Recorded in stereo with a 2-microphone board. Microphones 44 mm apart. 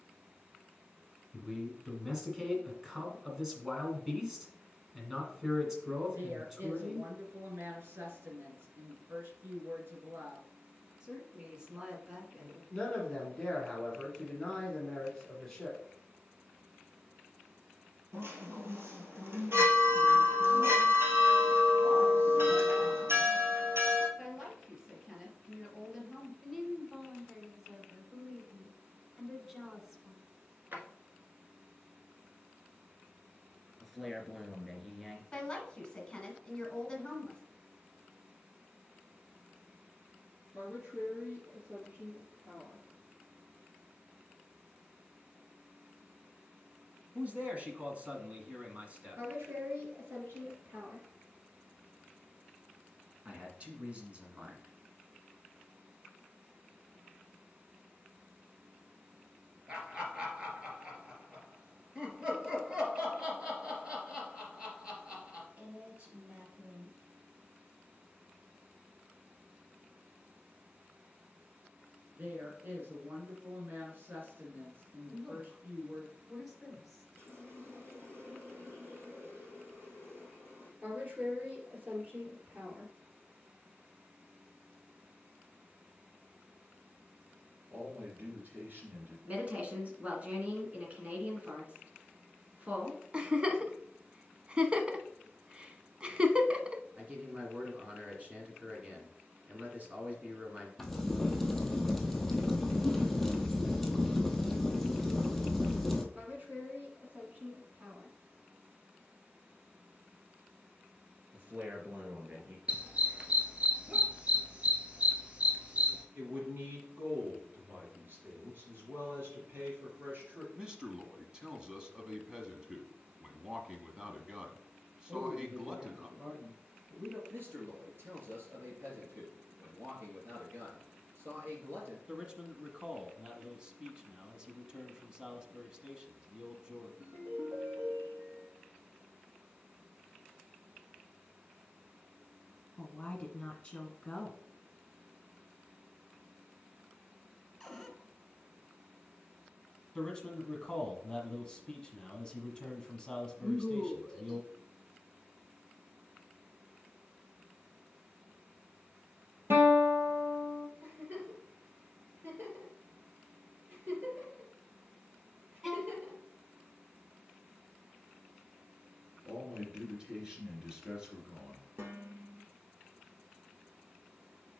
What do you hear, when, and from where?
1.3 s a man speaking: 10° right (ahead or behind), 2 m
6.1 s a woman speaking: 60° right (ahead or behind), 1.9 m
11.0 s a woman speaking: 20° right (ahead or behind), 2 m
12.7 s a man speaking: 10° left (ahead or behind), 1.8 m
18.1 s a chime: 70° right (ahead or behind), 2 m
24.2 s a woman speaking: 15° right (ahead or behind), 2.5 m
26.4 s a woman speaking: 5° right (ahead or behind), 1.3 m
30.7 s a drawer: 45° right (ahead or behind), 1.3 m
33.8 s a man speaking: 5° right (ahead or behind), 2.5 m
35.3 s a woman speaking: 20° left (ahead or behind), 1.8 m
40.5 s a woman speaking: 30° right (ahead or behind), 3 m
47.1 s a man speaking: 30° right (ahead or behind), 1.4 m
49.2 s a woman speaking: 60° right (ahead or behind), 2.5 m
53.2 s a man speaking: 30° right (ahead or behind), 1.6 m
59.7 s laughter: 20° right (ahead or behind), 3 m
65.6 s a woman speaking: 40° right (ahead or behind), 4 m
72.2 s a woman speaking: 45° right (ahead or behind), 1.5 m
75.1 s a woman speaking: 5° left (ahead or behind), 2.5 m
77.2 s a running tap: 75° right (ahead or behind), 3.5 m
80.8 s a woman speaking: 35° right (ahead or behind), 3 m
87.7 s a man speaking: 45° right (ahead or behind), 2.5 m
89.2 s a woman speaking: 35° right (ahead or behind), 2 m
93.1 s a giggle: 25° right (ahead or behind), 0.7 m
97.0 s a man speaking: 30° right (ahead or behind), 2 m
100.8 s a crack: 5° left (ahead or behind), 1.0 m
106.2 s a woman speaking: 40° right (ahead or behind), 2 m
111.3 s a man speaking: 40° right (ahead or behind), 2.5 m
112.7 s a dog barking: 30° right (ahead or behind), 1.2 m
116.2 s a man speaking: 50° right (ahead or behind), 3.5 m
120.5 s a man speaking: 20° right (ahead or behind), 1.1 m
125.1 s a man speaking: 15° right (ahead or behind), 2.5 m
127.3 s a man speaking: 60° right (ahead or behind), 3 m
132.1 s a man speaking: 20° right (ahead or behind), 1.1 m
137.0 s a ringtone: 35° right (ahead or behind), 3.5 m
142.8 s a woman speaking: 25° left (ahead or behind), 1.4 m
147.6 s a cupboard door: 10° left (ahead or behind), 1.1 m
149.9 s a man speaking: 20° left (ahead or behind), 1.4 m
153.4 s a woman speaking: 10° right (ahead or behind), 1.5 m
159.5 s a guitar: 65° right (ahead or behind), 1.8 m
160.8 s a giggle: 50° right (ahead or behind), 3.5 m
165.6 s a violin: 5° right (ahead or behind), 1.0 m
169.2 s a man speaking: 20° right (ahead or behind), 2.5 m
171.8 s dishes clattering: 70° right (ahead or behind), 2 m